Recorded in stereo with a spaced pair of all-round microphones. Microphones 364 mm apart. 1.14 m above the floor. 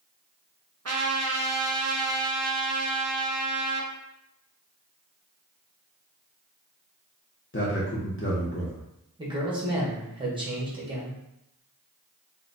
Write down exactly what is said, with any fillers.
T'as racontato ancora. The girl's manner had changed again.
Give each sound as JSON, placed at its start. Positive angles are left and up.
{"t": 0.8, "sound": "a trumpet", "side_deg": -45, "distance_m": 0.5}
{"t": 7.5, "sound": "a man speaking", "side_deg": 35, "distance_m": 0.7}
{"t": 9.2, "sound": "a man speaking", "side_deg": -15, "distance_m": 1.3}